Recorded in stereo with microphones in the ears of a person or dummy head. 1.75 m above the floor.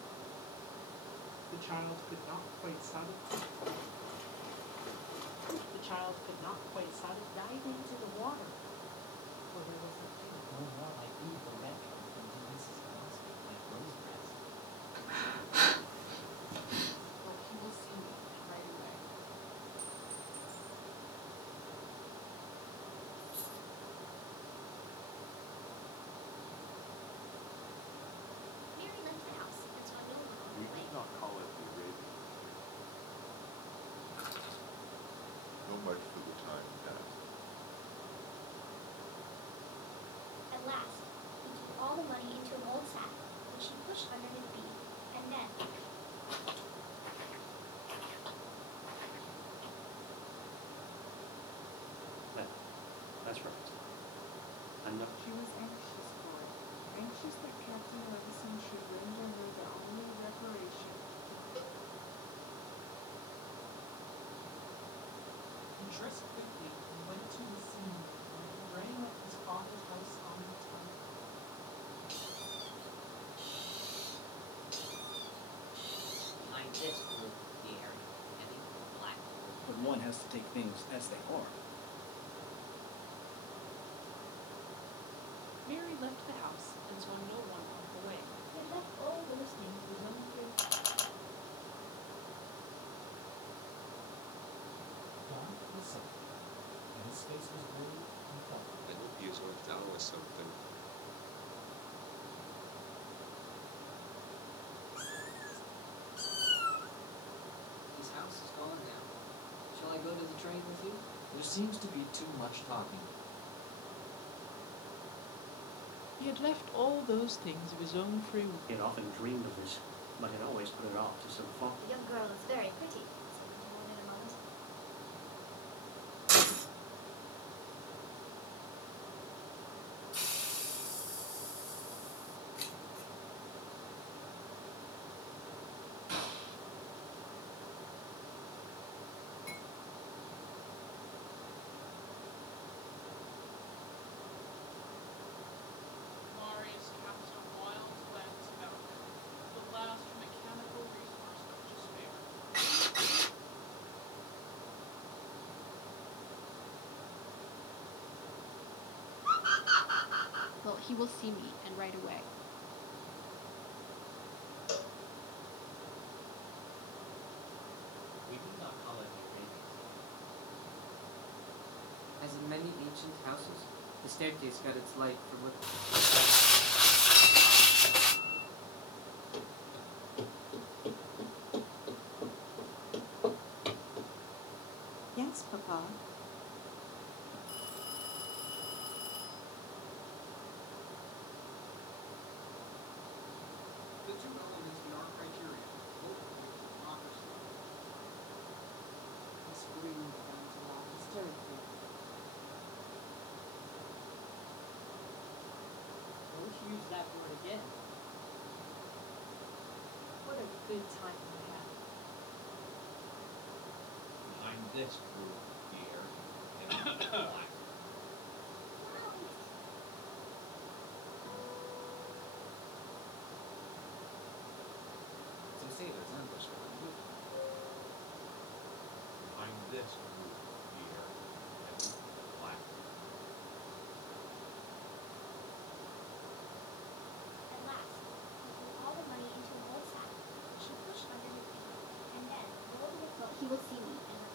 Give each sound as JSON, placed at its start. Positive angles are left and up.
{"t": 1.5, "sound": "a woman speaking", "side_deg": -15, "distance_m": 1.5}
{"t": 3.2, "sound": "a rattle", "side_deg": 15, "distance_m": 3.5}
{"t": 5.7, "sound": "a woman speaking", "side_deg": 25, "distance_m": 3.0}
{"t": 7.3, "sound": "a woman speaking", "side_deg": 15, "distance_m": 0.8}
{"t": 10.2, "sound": "a man speaking", "side_deg": -10, "distance_m": 1.0}
{"t": 14.9, "sound": "breathing", "side_deg": -45, "distance_m": 0.8}
{"t": 17.2, "sound": "a woman speaking", "side_deg": 15, "distance_m": 3.5}
{"t": 19.8, "sound": "a clink", "side_deg": -35, "distance_m": 1.3}
{"t": 23.2, "sound": "a dropped coin", "side_deg": 0, "distance_m": 2.0}
{"t": 28.8, "sound": "a woman speaking", "side_deg": -60, "distance_m": 1.5}
{"t": 30.5, "sound": "a man speaking", "side_deg": 10, "distance_m": 0.6}
{"t": 34.1, "sound": "crushing", "side_deg": 25, "distance_m": 1.8}
{"t": 35.7, "sound": "a man speaking", "side_deg": -50, "distance_m": 0.7}
{"t": 40.5, "sound": "a woman speaking", "side_deg": -40, "distance_m": 1.2}
{"t": 45.6, "sound": "footsteps", "side_deg": 45, "distance_m": 3.0}
{"t": 52.3, "sound": "a man speaking", "side_deg": -45, "distance_m": 0.8}
{"t": 55.2, "sound": "a woman speaking", "side_deg": 45, "distance_m": 0.5}
{"t": 61.5, "sound": "a cowbell", "side_deg": 10, "distance_m": 1.3}
{"t": 65.8, "sound": "a woman speaking", "side_deg": 25, "distance_m": 2.5}
{"t": 72.1, "sound": "a squeak", "side_deg": -5, "distance_m": 1.6}
{"t": 76.4, "sound": "a man speaking", "side_deg": 40, "distance_m": 3.0}
{"t": 79.7, "sound": "a man speaking", "side_deg": 50, "distance_m": 0.5}
{"t": 85.7, "sound": "a woman speaking", "side_deg": -40, "distance_m": 0.7}
{"t": 88.5, "sound": "a woman speaking", "side_deg": 15, "distance_m": 1.9}
{"t": 90.6, "sound": "a camera shutter", "side_deg": 25, "distance_m": 0.6}
{"t": 95.3, "sound": "a man speaking", "side_deg": -30, "distance_m": 1.4}
{"t": 98.8, "sound": "a man speaking", "side_deg": -50, "distance_m": 0.7}
{"t": 105.0, "sound": "a cat meowing", "side_deg": 55, "distance_m": 3.5}
{"t": 107.9, "sound": "a man speaking", "side_deg": 40, "distance_m": 3.0}
{"t": 111.3, "sound": "a man speaking", "side_deg": 25, "distance_m": 1.9}
{"t": 116.2, "sound": "a woman speaking", "side_deg": 60, "distance_m": 0.6}
{"t": 118.7, "sound": "a man speaking", "side_deg": -35, "distance_m": 0.9}
{"t": 121.8, "sound": "a woman speaking", "side_deg": -65, "distance_m": 1.2}
{"t": 126.3, "sound": "a gunshot", "side_deg": -85, "distance_m": 1.5}
{"t": 130.1, "sound": "a hiss", "side_deg": 15, "distance_m": 3.5}
{"t": 132.6, "sound": "keys jangling", "side_deg": 60, "distance_m": 3.0}
{"t": 136.1, "sound": "a gunshot", "side_deg": -50, "distance_m": 2.5}
{"t": 139.5, "sound": "cutlery clinking", "side_deg": 20, "distance_m": 4.0}
{"t": 146.3, "sound": "a woman speaking", "side_deg": 5, "distance_m": 3.0}
{"t": 152.5, "sound": "a drill", "side_deg": -45, "distance_m": 3.0}
{"t": 159.2, "sound": "a scream", "side_deg": -10, "distance_m": 0.8}
{"t": 160.6, "sound": "a woman speaking", "side_deg": 50, "distance_m": 0.6}
{"t": 164.7, "sound": "a cowbell", "side_deg": 60, "distance_m": 0.6}
{"t": 168.3, "sound": "a man speaking", "side_deg": -25, "distance_m": 2.5}
{"t": 172.2, "sound": "a man speaking", "side_deg": -50, "distance_m": 0.5}
{"t": 175.6, "sound": "crumpling", "side_deg": 10, "distance_m": 0.9}
{"t": 177.1, "sound": "a bell", "side_deg": 25, "distance_m": 1.5}
{"t": 179.3, "sound": "running footsteps", "side_deg": 45, "distance_m": 2.5}
{"t": 185.2, "sound": "a woman speaking", "side_deg": 25, "distance_m": 0.5}
{"t": 187.5, "sound": "a phone ringing", "side_deg": 65, "distance_m": 3.5}
{"t": 194.0, "sound": "a man speaking", "side_deg": 15, "distance_m": 3.5}
{"t": 199.5, "sound": "a woman speaking", "side_deg": -20, "distance_m": 0.7}
{"t": 206.3, "sound": "a woman speaking", "side_deg": 20, "distance_m": 0.7}
{"t": 210.2, "sound": "a woman speaking", "side_deg": 15, "distance_m": 3.5}
{"t": 214.3, "sound": "a man speaking", "side_deg": -40, "distance_m": 1.8}
{"t": 216.7, "sound": "a cough", "side_deg": 15, "distance_m": 4.0}
{"t": 218.8, "sound": "a child speaking", "side_deg": -20, "distance_m": 1.5}
{"t": 221.2, "sound": "a guitar", "side_deg": 25, "distance_m": 2.5}
{"t": 225.6, "sound": "a man speaking", "side_deg": 15, "distance_m": 1.1}
{"t": 227.3, "sound": "a piano", "side_deg": 45, "distance_m": 1.8}
{"t": 229.2, "sound": "a man speaking", "side_deg": -10, "distance_m": 3.0}
{"t": 231.8, "sound": "a rattle", "side_deg": 20, "distance_m": 3.0}
{"t": 237.5, "sound": "a woman speaking", "side_deg": 40, "distance_m": 2.0}
{"t": 243.2, "sound": "a woman speaking", "side_deg": -25, "distance_m": 0.7}